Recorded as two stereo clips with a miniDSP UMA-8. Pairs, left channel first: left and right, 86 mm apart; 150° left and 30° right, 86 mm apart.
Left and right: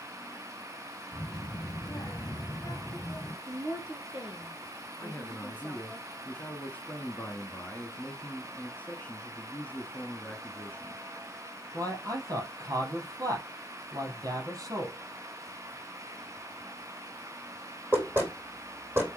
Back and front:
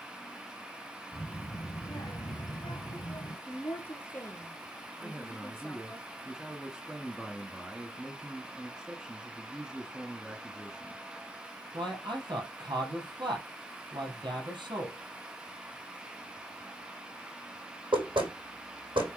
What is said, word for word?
Mortal thing. I have an idea, which I will explain by and by, as making an exception to the usual form of accusation. Why, I thought cod were flat, like dab or soap.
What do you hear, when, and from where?
1.1 s a child speaking: 100° left, 1.4 m; by 3.4 s 140° left, 2 m
3.5 s a woman speaking: 160° right, 1.7 m
5.0 s a man speaking: 45° left, 1.3 m
11.7 s a man speaking: 45° right, 3.5 m
17.9 s knocking: 25° right, 5.5 m